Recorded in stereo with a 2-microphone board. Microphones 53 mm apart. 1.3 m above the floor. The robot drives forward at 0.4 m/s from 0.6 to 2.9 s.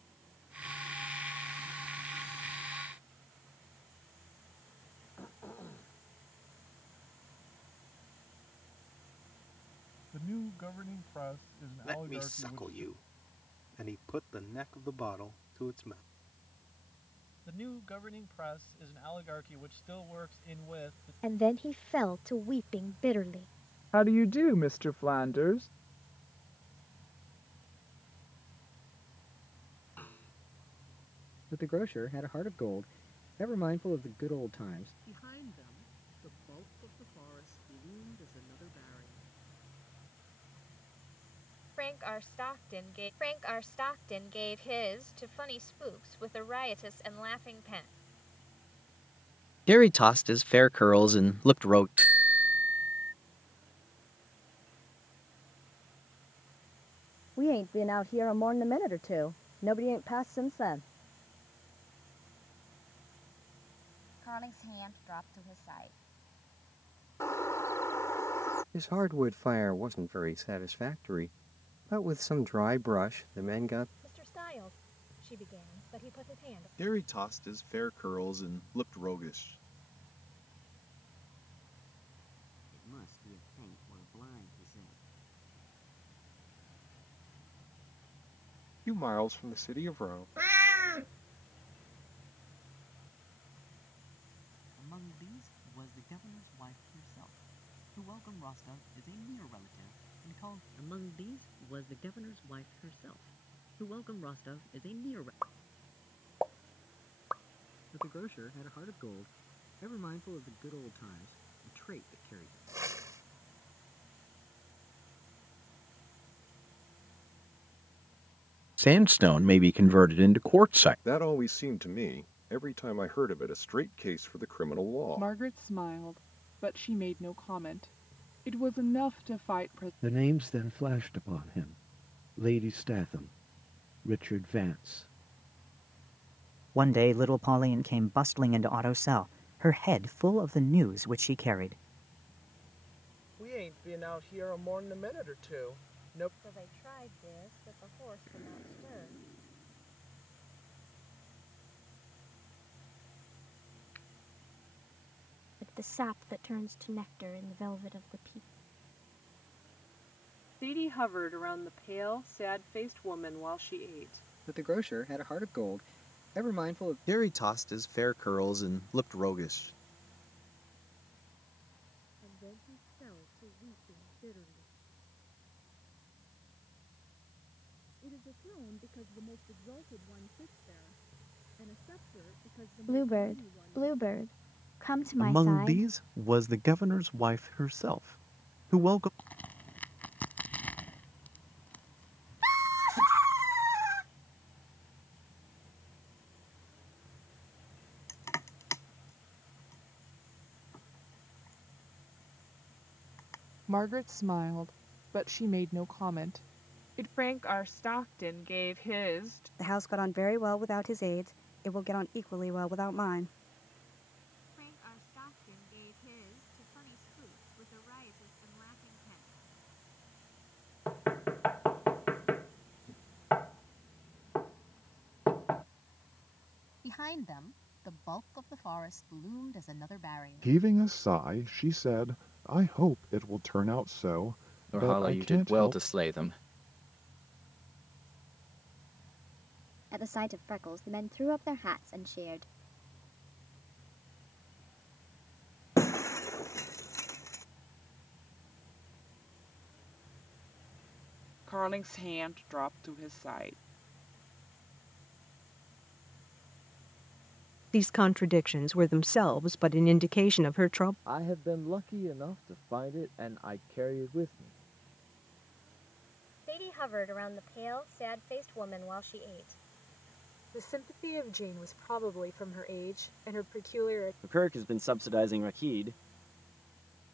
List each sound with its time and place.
5.2 s throat clearing: 40° left (ahead or behind)
10.1 s a man speaking: 35° left (ahead or behind)
11.8 s a man speaking: 20° left (ahead or behind)
17.5 s a man speaking: 25° left (ahead or behind)
21.2 s a woman speaking: 20° left (ahead or behind)
23.9 s a woman speaking: 40° left (ahead or behind)
30.0 s a snare drum: 35° left (ahead or behind)
31.5 s a man speaking: 35° left (ahead or behind)
35.1 s a woman speaking: 65° left (ahead or behind)
41.8 s a woman speaking: 25° left (ahead or behind)
43.2 s a woman speaking: 15° left (ahead or behind)
49.7 s a man speaking: 25° left (ahead or behind)
52.0 s a bicycle bell: 30° right (ahead or behind)
57.4 s a woman speaking: 75° left (ahead or behind)
64.2 s a woman speaking: 90° left
67.2 s a bird: 65° left (ahead or behind)
68.7 s a man speaking: 75° right (ahead or behind)
74.0 s a woman speaking: 20° left (ahead or behind)
76.8 s a man speaking: 65° left (ahead or behind)
82.7 s a man speaking: 50° left (ahead or behind)
88.9 s a man speaking: 60° left (ahead or behind)
90.4 s a cat meowing: 55° right (ahead or behind)
94.8 s a man speaking: 60° left (ahead or behind)
100.8 s a man speaking: 30° left (ahead or behind)
105.4 s a pop: centre (ahead or behind)
107.9 s a man speaking: 40° left (ahead or behind)
112.7 s a whoosh: 80° right
118.8 s a man speaking: 35° right (ahead or behind)
121.0 s a man speaking: 60° left (ahead or behind)
125.2 s a woman speaking: 30° left (ahead or behind)
130.0 s a man speaking: 25° right (ahead or behind)
136.8 s a man speaking: 55° right (ahead or behind)
143.4 s a woman speaking: centre (ahead or behind)
146.4 s a woman speaking: 25° left (ahead or behind)
148.3 s an explosion: 85° left
153.9 s a finger snap: 35° left (ahead or behind)
155.6 s a woman speaking: 50° right (ahead or behind)
160.6 s a woman speaking: 50° left (ahead or behind)
164.5 s a man speaking: 10° right (ahead or behind)
167.1 s a man speaking: 90° left
172.2 s a woman speaking: 70° left (ahead or behind)
178.0 s a woman speaking: 45° left (ahead or behind)
182.9 s a woman speaking: 55° left (ahead or behind)
185.2 s a man speaking: 60° right (ahead or behind)
189.2 s a crack: 30° left (ahead or behind)
192.4 s laughter: 70° right (ahead or behind)
198.1 s crushing: 65° left (ahead or behind)
203.7 s a woman speaking: 85° right
207.2 s a woman speaking: 50° left (ahead or behind)
209.6 s a woman speaking: 70° left (ahead or behind)
214.6 s a woman speaking: 60° left (ahead or behind)
220.9 s knocking: 35° left (ahead or behind)
226.8 s a woman speaking: 75° left (ahead or behind)
230.4 s a man speaking: 80° right
234.7 s a man speaking: 15° right (ahead or behind)
239.9 s a woman speaking: 75° right (ahead or behind)
245.8 s breaking glass: 70° left (ahead or behind)
251.5 s a woman speaking: 10° left (ahead or behind)
257.7 s a woman speaking: 20° left (ahead or behind)
261.1 s a man speaking: 70° right (ahead or behind)
266.5 s a woman speaking: 45° left (ahead or behind)
270.5 s a woman speaking: 85° left
274.2 s a man speaking: 55° right (ahead or behind)